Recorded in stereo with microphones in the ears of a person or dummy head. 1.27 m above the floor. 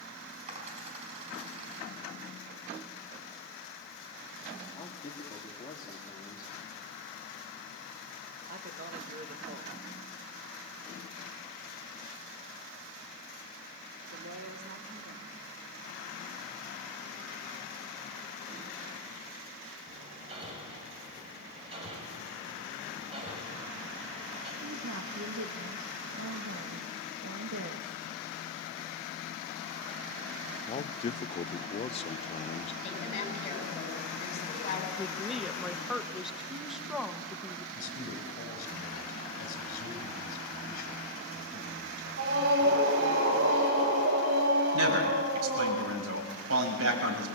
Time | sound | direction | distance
0.5 | a dropped coin | 35° right (ahead or behind) | 5 m
4.7 | a man speaking | 20° left (ahead or behind) | 3.5 m
8.5 | a man speaking | 45° right (ahead or behind) | 1.4 m
14.0 | a woman speaking | 50° right (ahead or behind) | 2.5 m
19.9 | hammering | 35° right (ahead or behind) | 7 m
24.6 | a woman speaking | 70° right (ahead or behind) | 1.9 m
30.7 | a man speaking | 35° left (ahead or behind) | 0.6 m
32.8 | a woman speaking | 35° left (ahead or behind) | 8 m
35.0 | a woman speaking | centre (ahead or behind) | 1.5 m
37.7 | a man speaking | 50° left (ahead or behind) | 5 m
42.2 | a scream | 65° right (ahead or behind) | 8 m
44.7 | a man speaking | 80° right | 6.5 m